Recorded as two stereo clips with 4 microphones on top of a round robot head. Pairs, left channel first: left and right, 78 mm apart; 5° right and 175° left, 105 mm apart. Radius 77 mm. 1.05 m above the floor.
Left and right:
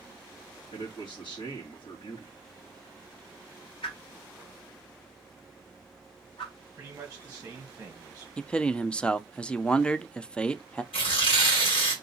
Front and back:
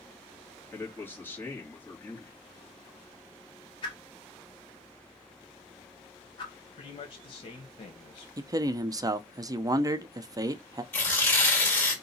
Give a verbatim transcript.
And it was the same with her beauty. Pretty much the same thing. He pitied himself as he wondered if fate had...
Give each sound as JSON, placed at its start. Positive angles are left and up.
{"t": 0.7, "sound": "a man speaking", "azimuth_deg": 70, "distance_m": 2.0}
{"t": 3.8, "sound": "a whoosh", "azimuth_deg": 40, "distance_m": 1.5}
{"t": 6.8, "sound": "a man speaking", "azimuth_deg": -25, "distance_m": 1.0}
{"t": 8.4, "sound": "a man speaking", "azimuth_deg": 160, "distance_m": 0.5}
{"t": 10.9, "sound": "tearing paper", "azimuth_deg": 70, "distance_m": 3.0}